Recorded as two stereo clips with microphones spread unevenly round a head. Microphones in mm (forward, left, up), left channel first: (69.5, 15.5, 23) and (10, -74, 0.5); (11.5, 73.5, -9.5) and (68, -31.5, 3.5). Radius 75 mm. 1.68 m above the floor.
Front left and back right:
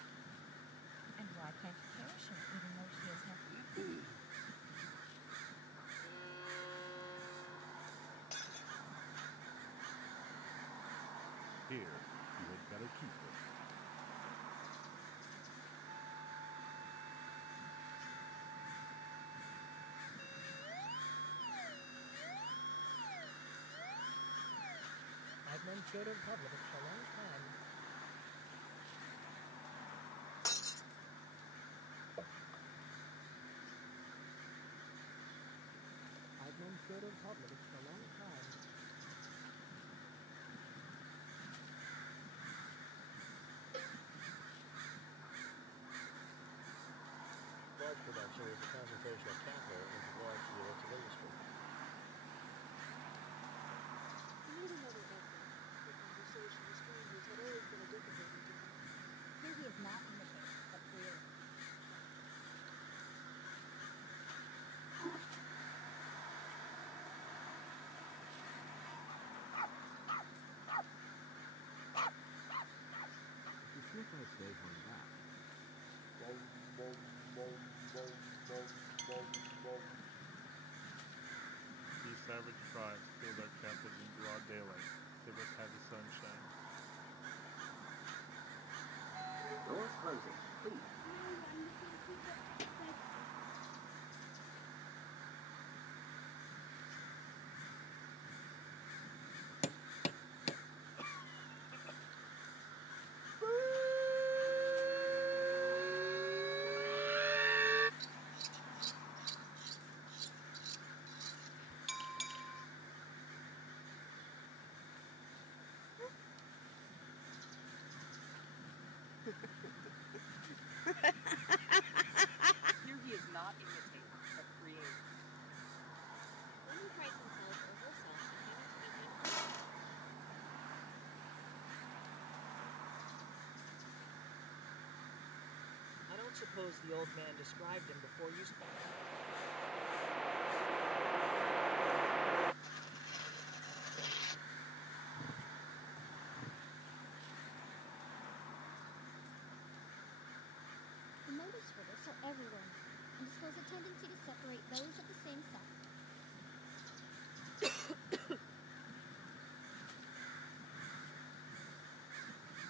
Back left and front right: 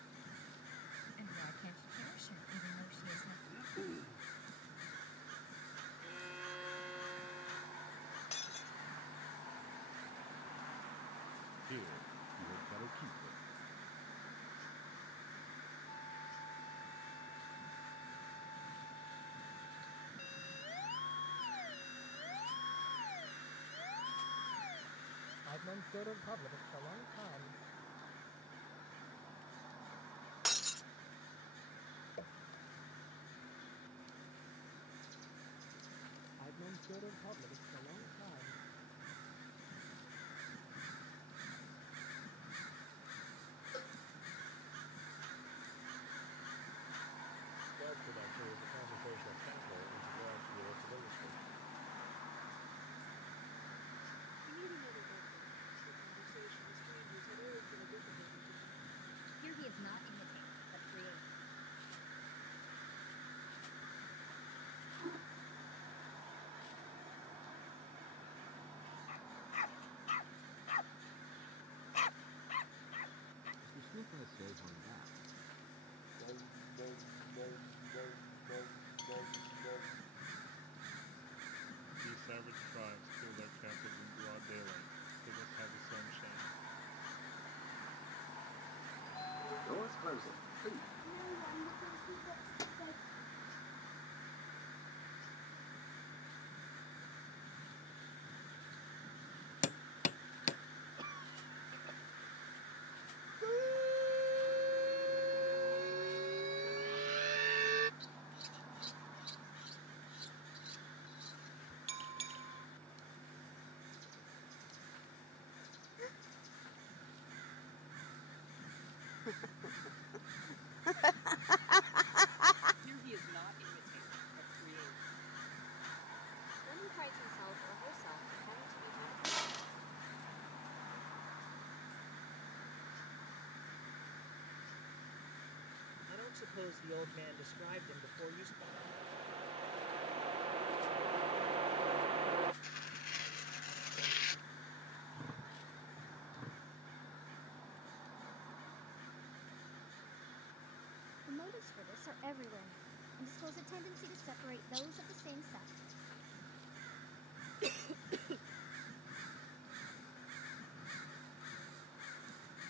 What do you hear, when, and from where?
1.2 s a woman speaking: 150° left
3.5 s throat clearing: 160° right
6.0 s a violin: 15° left
8.3 s breaking glass: 90° left
11.7 s a man speaking: 55° right
15.9 s a flute: straight behind
20.2 s a siren: 100° left; by 25.4 s 85° left
25.4 s a man speaking: 170° right
30.4 s breaking glass: 20° left
32.2 s dripping: 150° left
36.4 s a man speaking: 175° left
43.7 s a cowbell: 175° right
47.8 s a man speaking: 85° right
54.5 s a woman speaking: 70° right
59.4 s a woman speaking: 120° left
65.0 s a toilet flushing: 30° right
69.1 s a dog barking: 105° left
73.6 s a man speaking: 10° right
76.2 s singing: 130° left
79.0 s a bell: 175° right
82.0 s a man speaking: 55° right
89.0 s a sliding door: 165° left
91.0 s a child speaking: 55° left
99.6 s hammering: 100° left
101.0 s a cough: 10° right
103.4 s a scream: 50° right
108.0 s scissors: 140° right
111.9 s a bell: 30° right
116.0 s a gasp: 130° left
119.3 s laughter: 55° left
122.8 s a woman speaking: 50° right
126.7 s a woman speaking: 55° left
129.2 s a gunshot: 20° left
136.1 s a man speaking: 90° right
138.6 s a whoosh: 30° right
142.6 s tearing paper: 125° left
145.1 s a crack: 20° left
151.3 s a woman speaking: 10° left
154.7 s a rattle: 20° left
157.6 s a cough: 35° right